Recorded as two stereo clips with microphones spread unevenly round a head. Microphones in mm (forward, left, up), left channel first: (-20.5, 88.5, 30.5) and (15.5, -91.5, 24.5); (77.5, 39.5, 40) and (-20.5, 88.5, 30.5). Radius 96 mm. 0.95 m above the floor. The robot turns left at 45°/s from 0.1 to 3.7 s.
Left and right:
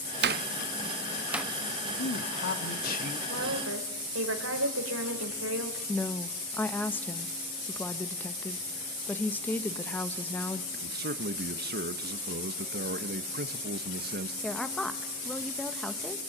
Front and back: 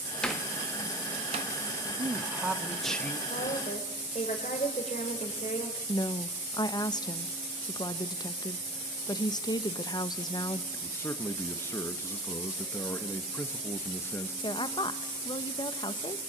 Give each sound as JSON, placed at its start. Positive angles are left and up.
{"t": 0.2, "sound": "a door slam", "azimuth_deg": -110, "distance_m": 0.8}
{"t": 2.0, "sound": "a man speaking", "azimuth_deg": 100, "distance_m": 2.0}
{"t": 3.3, "sound": "a woman speaking", "azimuth_deg": -55, "distance_m": 4.0}
{"t": 5.9, "sound": "a woman speaking", "azimuth_deg": 20, "distance_m": 1.3}
{"t": 10.7, "sound": "a man speaking", "azimuth_deg": -100, "distance_m": 1.4}
{"t": 14.4, "sound": "a woman speaking", "azimuth_deg": 15, "distance_m": 1.2}